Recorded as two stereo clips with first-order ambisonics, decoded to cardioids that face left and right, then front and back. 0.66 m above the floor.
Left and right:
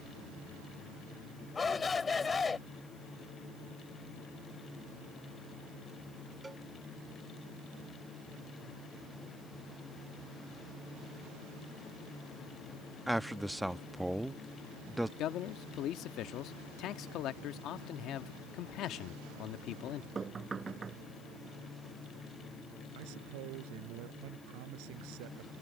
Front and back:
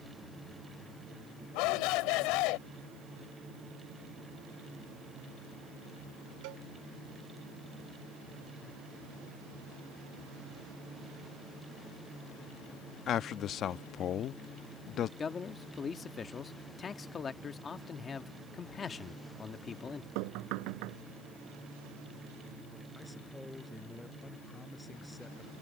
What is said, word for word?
After the South Pole, does... Governors, police officials, tax collectors often have compassion on the people in... I suppose a more unpromising set of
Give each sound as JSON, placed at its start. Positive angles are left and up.
{"t": 1.5, "sound": "a shout", "azimuth_deg": 15}
{"t": 6.4, "sound": "a cowbell", "azimuth_deg": -170}
{"t": 13.1, "sound": "a man speaking", "azimuth_deg": -5}
{"t": 15.2, "sound": "a man speaking", "azimuth_deg": 60}
{"t": 20.1, "sound": "knocking", "azimuth_deg": -160}
{"t": 22.9, "sound": "a man speaking", "azimuth_deg": -85}